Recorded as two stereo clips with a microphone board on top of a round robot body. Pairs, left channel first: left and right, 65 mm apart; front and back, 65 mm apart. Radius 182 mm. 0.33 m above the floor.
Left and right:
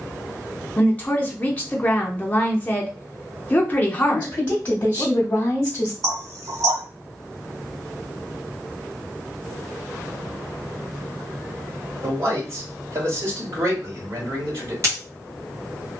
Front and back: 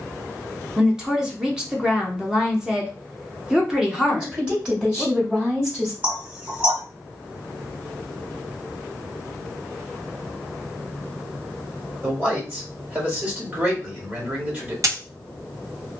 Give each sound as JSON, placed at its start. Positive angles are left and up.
{"t": 0.8, "sound": "a woman speaking", "azimuth_deg": 115, "distance_m": 0.9}
{"t": 4.1, "sound": "a woman speaking", "azimuth_deg": 115, "distance_m": 1.6}
{"t": 6.0, "sound": "knocking", "azimuth_deg": -115, "distance_m": 2.0}
{"t": 12.0, "sound": "a man speaking", "azimuth_deg": -120, "distance_m": 2.0}
{"t": 14.8, "sound": "a dropped coin", "azimuth_deg": -140, "distance_m": 1.3}